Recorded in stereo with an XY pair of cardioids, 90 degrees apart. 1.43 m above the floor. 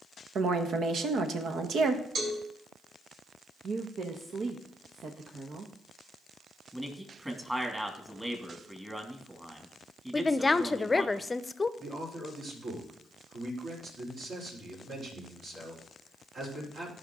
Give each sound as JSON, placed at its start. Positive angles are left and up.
{"t": 0.3, "sound": "a woman speaking", "azimuth_deg": -70, "distance_m": 1.4}
{"t": 2.1, "sound": "a cowbell", "azimuth_deg": -70, "distance_m": 6.0}
{"t": 3.6, "sound": "a woman speaking", "azimuth_deg": -60, "distance_m": 1.2}
{"t": 6.7, "sound": "a man speaking", "azimuth_deg": -10, "distance_m": 2.5}
{"t": 10.1, "sound": "a woman speaking", "azimuth_deg": 25, "distance_m": 0.7}
{"t": 11.8, "sound": "a man speaking", "azimuth_deg": -60, "distance_m": 4.5}